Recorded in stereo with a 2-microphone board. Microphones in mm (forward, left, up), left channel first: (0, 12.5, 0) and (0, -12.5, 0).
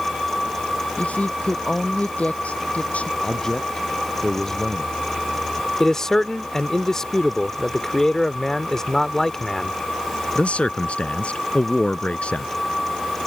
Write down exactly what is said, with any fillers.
If he could only get the object, there was learning. It is certain and indisputable that the creator of man is not like man. Thus circumstanced, a war breaks out.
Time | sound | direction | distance
1.0 | a woman speaking | 70° left (ahead or behind) | ?
3.2 | a man speaking | 30° left (ahead or behind) | ?
5.8 | a man speaking | 25° left (ahead or behind) | ?
10.3 | a man speaking | 60° left (ahead or behind) | ?